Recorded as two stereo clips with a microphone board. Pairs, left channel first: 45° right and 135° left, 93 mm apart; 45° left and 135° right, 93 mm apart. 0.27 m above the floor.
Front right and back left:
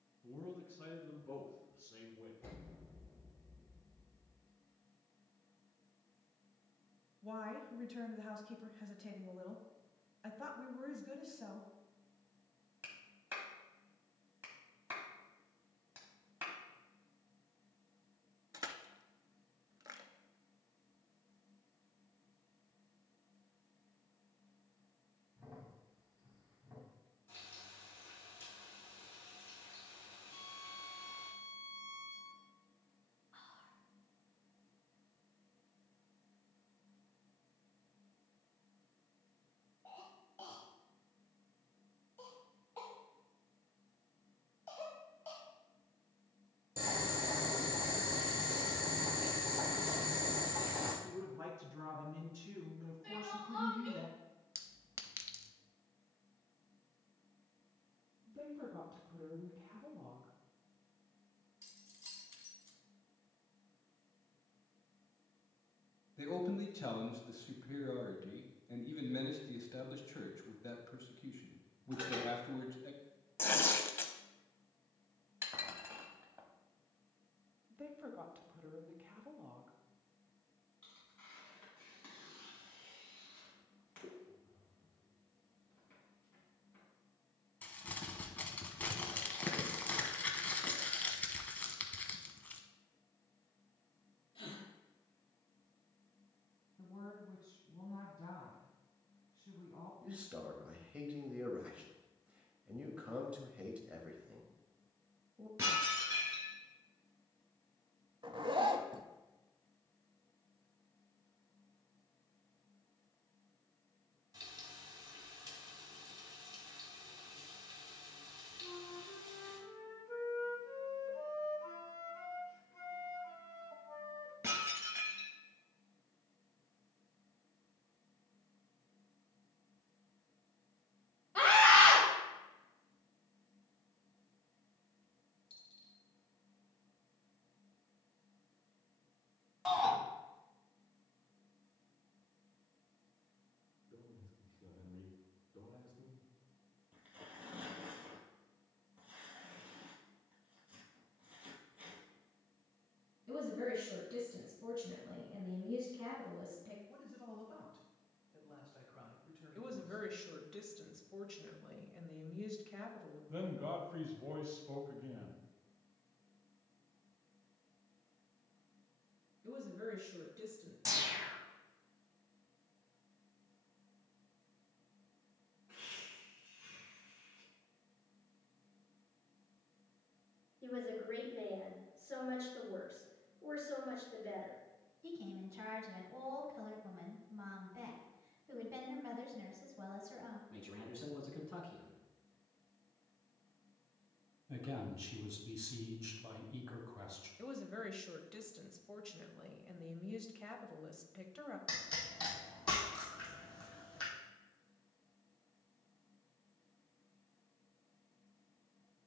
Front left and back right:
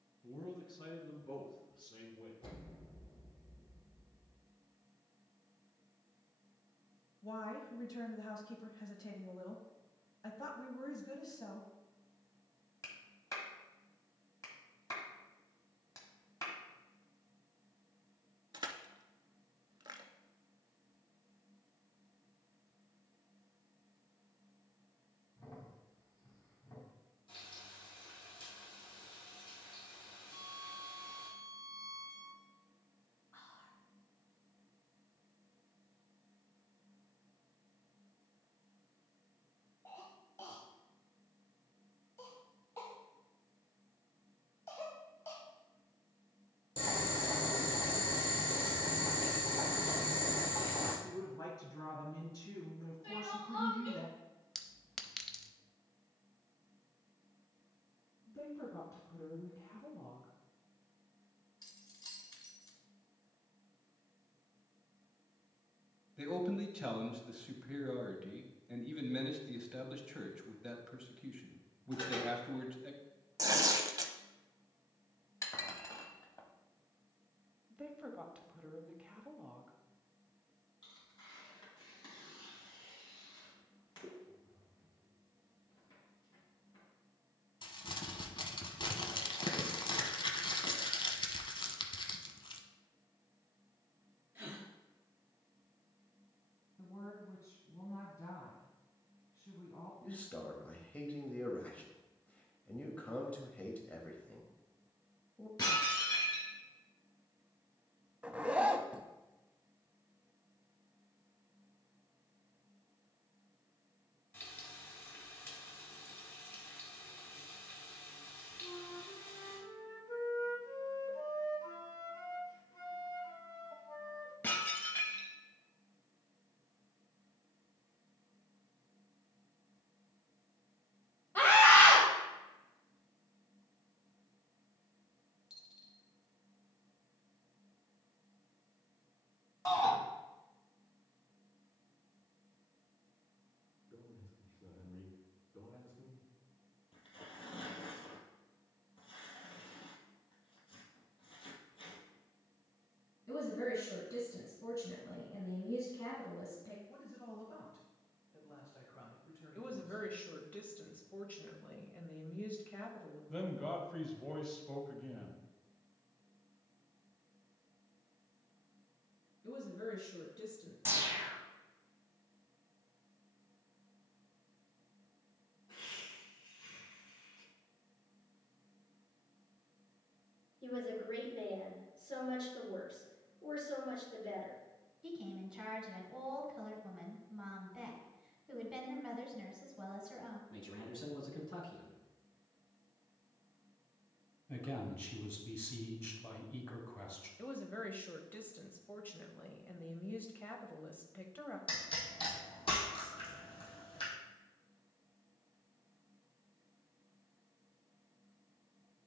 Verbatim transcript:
The world excited them both in the same way. Why? Returned the housekeeper, hesitating a little. I thought we were as good as so. Would have liked to draw them in too, but of course he couldn't do that. They forgot to put her in the catalog. They openly challenged the superiority and even menaced the established church with that persecution, which they afterwards ex- They forgot to put her in the catalog. The word which will not die. Should we all... You start by hating the irrational, and you come to hate everything. Don't ask me, Sir Henry. Don't ask me. It was a very short distance, fortunately, and the amused capitalist picked... What is it all about? At last I cried, returning. It was a very short distance, fortunately, and the amused capitalist... Then Godfrey's voice spoke again. It was a very short distance. He was a great man, so much the worse, or so much the better. He came in charge of an old colored woman, Mom Beck, who had been her mother's nurse as well as her own. Major Anderson was a Kentuckian. Again, she was besieged by eager questions. It was a very short distance, fortunately, and the amused capitalist picked her up.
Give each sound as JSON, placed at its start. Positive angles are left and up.
{"t": 0.2, "sound": "a man speaking", "azimuth_deg": 20, "distance_m": 1.7}
{"t": 2.4, "sound": "an explosion", "azimuth_deg": 30, "distance_m": 3.0}
{"t": 7.2, "sound": "a woman speaking", "azimuth_deg": 50, "distance_m": 1.5}
{"t": 12.8, "sound": "a clap", "azimuth_deg": 80, "distance_m": 1.6}
{"t": 18.5, "sound": "crushing", "azimuth_deg": -175, "distance_m": 0.6}
{"t": 25.4, "sound": "a crack", "azimuth_deg": 75, "distance_m": 1.9}
{"t": 27.3, "sound": "frying", "azimuth_deg": 25, "distance_m": 3.0}
{"t": 30.3, "sound": "a violin", "azimuth_deg": -95, "distance_m": 0.6}
{"t": 33.3, "sound": "whispering", "azimuth_deg": 15, "distance_m": 1.3}
{"t": 39.9, "sound": "a cough", "azimuth_deg": 5, "distance_m": 1.1}
{"t": 46.8, "sound": "boiling", "azimuth_deg": 70, "distance_m": 2.5}
{"t": 51.0, "sound": "a woman speaking", "azimuth_deg": 75, "distance_m": 3.5}
{"t": 53.0, "sound": "crying", "azimuth_deg": 40, "distance_m": 3.0}
{"t": 54.5, "sound": "a clink", "azimuth_deg": 130, "distance_m": 0.6}
{"t": 58.3, "sound": "a woman speaking", "azimuth_deg": 85, "distance_m": 2.5}
{"t": 61.6, "sound": "keys jangling", "azimuth_deg": 85, "distance_m": 1.5}
{"t": 66.2, "sound": "a man speaking", "azimuth_deg": -60, "distance_m": 1.2}
{"t": 71.9, "sound": "an alarm", "azimuth_deg": 65, "distance_m": 2.5}
{"t": 73.4, "sound": "tearing paper", "azimuth_deg": -100, "distance_m": 0.6}
{"t": 75.4, "sound": "dishes clattering", "azimuth_deg": 85, "distance_m": 0.9}
{"t": 77.7, "sound": "a woman speaking", "azimuth_deg": 170, "distance_m": 0.9}
{"t": 80.8, "sound": "tearing paper", "azimuth_deg": 25, "distance_m": 3.0}
{"t": 87.6, "sound": "crumpling", "azimuth_deg": 25, "distance_m": 0.7}
{"t": 94.3, "sound": "a gasp", "azimuth_deg": -65, "distance_m": 1.5}
{"t": 96.8, "sound": "a woman speaking", "azimuth_deg": 0, "distance_m": 3.0}
{"t": 100.0, "sound": "a man speaking", "azimuth_deg": 85, "distance_m": 1.1}
{"t": 105.6, "sound": "dishes clattering", "azimuth_deg": 75, "distance_m": 2.5}
{"t": 108.2, "sound": "a zipper", "azimuth_deg": 150, "distance_m": 0.6}
{"t": 114.3, "sound": "frying", "azimuth_deg": 100, "distance_m": 1.6}
{"t": 118.6, "sound": "a flute", "azimuth_deg": 10, "distance_m": 1.4}
{"t": 124.4, "sound": "dishes clattering", "azimuth_deg": 100, "distance_m": 0.7}
{"t": 131.3, "sound": "a scream", "azimuth_deg": 10, "distance_m": 1.7}
{"t": 135.5, "sound": "a dropped coin", "azimuth_deg": -55, "distance_m": 1.1}
{"t": 139.7, "sound": "a shout", "azimuth_deg": 55, "distance_m": 1.7}
{"t": 143.9, "sound": "a man speaking", "azimuth_deg": -20, "distance_m": 2.0}
{"t": 146.9, "sound": "tearing paper", "azimuth_deg": 60, "distance_m": 1.3}
{"t": 153.3, "sound": "a woman speaking", "azimuth_deg": 85, "distance_m": 2.5}
{"t": 156.8, "sound": "a man speaking", "azimuth_deg": 30, "distance_m": 1.3}
{"t": 159.6, "sound": "a woman speaking", "azimuth_deg": 35, "distance_m": 1.3}
{"t": 163.3, "sound": "a man speaking", "azimuth_deg": 125, "distance_m": 1.5}
{"t": 169.4, "sound": "a woman speaking", "azimuth_deg": 80, "distance_m": 3.0}
{"t": 170.8, "sound": "a whoosh", "azimuth_deg": 175, "distance_m": 1.3}
{"t": 175.7, "sound": "laughter", "azimuth_deg": 70, "distance_m": 3.0}
{"t": 180.6, "sound": "a woman speaking", "azimuth_deg": 20, "distance_m": 3.0}
{"t": 185.0, "sound": "a woman speaking", "azimuth_deg": 150, "distance_m": 1.7}
{"t": 190.5, "sound": "a man speaking", "azimuth_deg": 30, "distance_m": 3.0}
{"t": 194.5, "sound": "a man speaking", "azimuth_deg": 95, "distance_m": 1.8}
{"t": 197.4, "sound": "a woman speaking", "azimuth_deg": 30, "distance_m": 0.9}
{"t": 201.7, "sound": "a pop", "azimuth_deg": 35, "distance_m": 2.0}